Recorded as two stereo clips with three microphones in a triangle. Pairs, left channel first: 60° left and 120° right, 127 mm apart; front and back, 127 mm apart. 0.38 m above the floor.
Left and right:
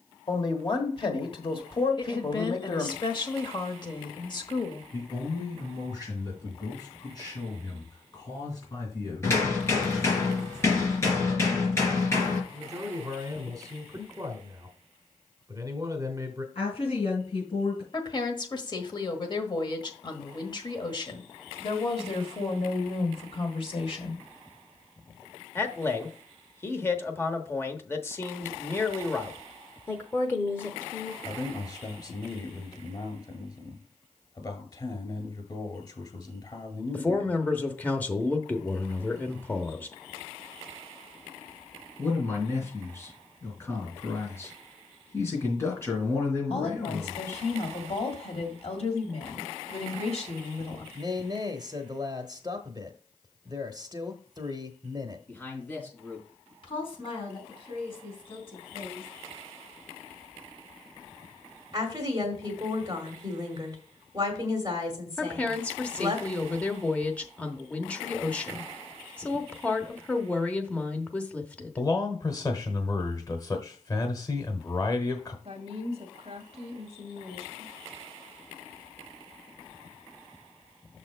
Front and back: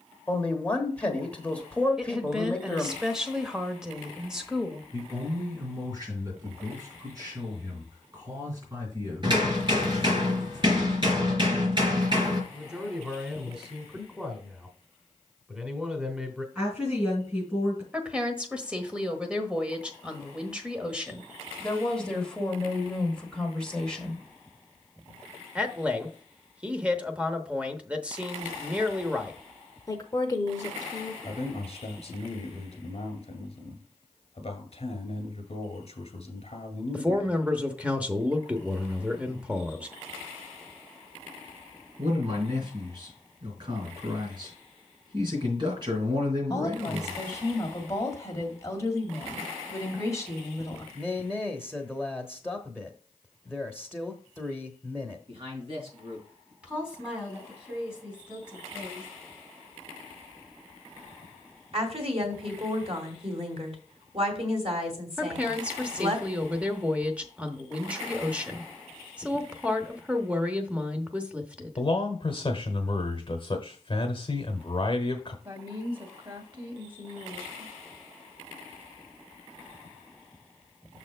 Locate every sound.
0.3 s a man speaking: 75° left, 1.4 m
2.0 s a woman speaking: 95° left, 1.1 m
4.9 s a man speaking: 115° left, 3.5 m
9.2 s hammering: 125° left, 4 m
12.5 s a man speaking: 105° right, 1.4 m
16.6 s a woman speaking: 95° left, 4.5 m
17.9 s a woman speaking: 100° left, 1.4 m
21.6 s a woman speaking: 80° left, 1.7 m
25.6 s a man speaking: 105° left, 0.9 m
29.9 s a woman speaking: 15° left, 0.8 m
31.2 s a man speaking: 10° left, 2.0 m
36.9 s a man speaking: 115° left, 0.8 m
42.0 s a man speaking: 130° left, 3.5 m
46.5 s a woman speaking: 60° left, 1.9 m
51.0 s a man speaking: 105° right, 0.9 m
55.3 s a man speaking: 135° left, 4 m
56.6 s a woman speaking: 100° left, 3.5 m
61.7 s a woman speaking: 170° right, 2 m
65.2 s a woman speaking: 115° left, 0.9 m
71.8 s a man speaking: 15° left, 1.0 m
75.5 s a woman speaking: 145° right, 1.8 m